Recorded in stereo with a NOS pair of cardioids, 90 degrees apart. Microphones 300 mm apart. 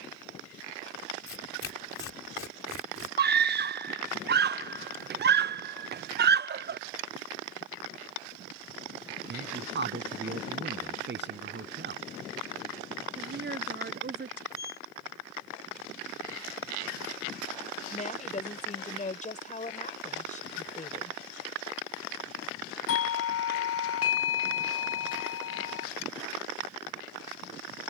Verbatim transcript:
Nancy hobbled to the open window facing the hotel. The rear guard over... Nanny doesn't seem to know just how it happened, she concluded.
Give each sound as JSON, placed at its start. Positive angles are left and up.
{"t": 1.3, "sound": "tearing paper", "azimuth_deg": 45}
{"t": 3.2, "sound": "a scream", "azimuth_deg": -35}
{"t": 9.3, "sound": "a man speaking", "azimuth_deg": -35}
{"t": 13.2, "sound": "a woman speaking", "azimuth_deg": -35}
{"t": 14.5, "sound": "a sliding door", "azimuth_deg": 10}
{"t": 17.9, "sound": "a woman speaking", "azimuth_deg": 25}
{"t": 22.9, "sound": "a doorbell", "azimuth_deg": 50}